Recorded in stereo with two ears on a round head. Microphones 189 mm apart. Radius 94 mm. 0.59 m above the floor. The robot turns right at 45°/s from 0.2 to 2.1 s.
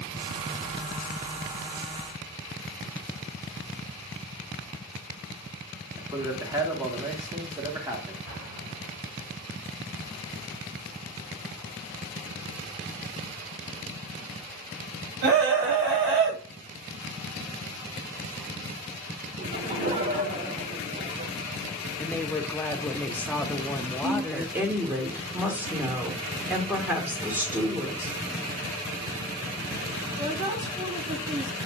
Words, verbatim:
Put it at the head of all the nice things that ever happened. They were glad when they saw the warm water. At any rate, must know, and perhaps the stewards. Well, that's one of the things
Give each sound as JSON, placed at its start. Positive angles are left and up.
{"t": 6.0, "sound": "a man speaking", "side_deg": -15, "distance_m": 1.4}
{"t": 8.3, "sound": "an explosion", "side_deg": -75, "distance_m": 2.5}
{"t": 15.2, "sound": "a scream", "side_deg": -70, "distance_m": 2.5}
{"t": 19.4, "sound": "laughter", "side_deg": -60, "distance_m": 2.0}
{"t": 22.0, "sound": "a woman speaking", "side_deg": 5, "distance_m": 0.5}
{"t": 24.0, "sound": "a woman speaking", "side_deg": -10, "distance_m": 1.4}
{"t": 30.2, "sound": "a woman speaking", "side_deg": -25, "distance_m": 0.8}